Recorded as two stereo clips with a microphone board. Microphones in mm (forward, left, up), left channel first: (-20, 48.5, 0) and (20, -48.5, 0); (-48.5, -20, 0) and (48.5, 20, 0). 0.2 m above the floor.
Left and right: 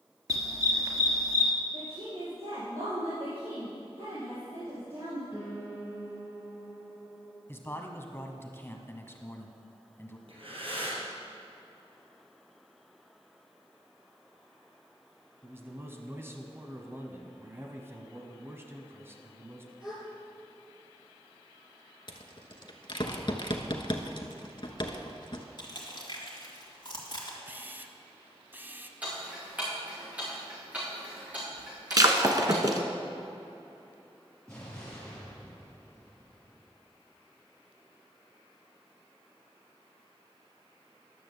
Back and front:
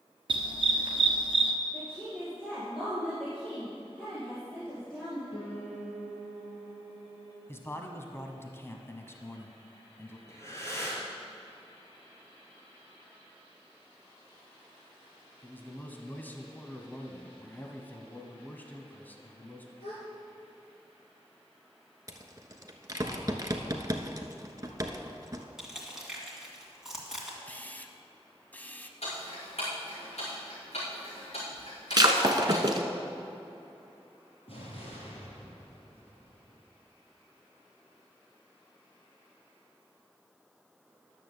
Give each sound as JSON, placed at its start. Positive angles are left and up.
{"t": 0.3, "sound": "a dog barking", "azimuth_deg": -15, "distance_m": 1.3}
{"t": 1.7, "sound": "a woman speaking", "azimuth_deg": -75, "distance_m": 3.5}
{"t": 5.3, "sound": "a piano", "azimuth_deg": -130, "distance_m": 4.5}
{"t": 7.5, "sound": "a man speaking", "azimuth_deg": 160, "distance_m": 1.3}
{"t": 10.3, "sound": "breathing", "azimuth_deg": -95, "distance_m": 3.0}
{"t": 15.4, "sound": "a man speaking", "azimuth_deg": -105, "distance_m": 1.2}
{"t": 19.8, "sound": "a gasp", "azimuth_deg": -145, "distance_m": 4.0}
{"t": 22.1, "sound": "a rattle", "azimuth_deg": 75, "distance_m": 1.1}
{"t": 25.6, "sound": "crushing", "azimuth_deg": 105, "distance_m": 2.5}
{"t": 27.4, "sound": "a camera shutter", "azimuth_deg": -105, "distance_m": 0.7}
{"t": 29.0, "sound": "ticking", "azimuth_deg": -145, "distance_m": 4.5}
{"t": 31.9, "sound": "breaking glass", "azimuth_deg": -20, "distance_m": 1.1}
{"t": 34.5, "sound": "an explosion", "azimuth_deg": -170, "distance_m": 4.5}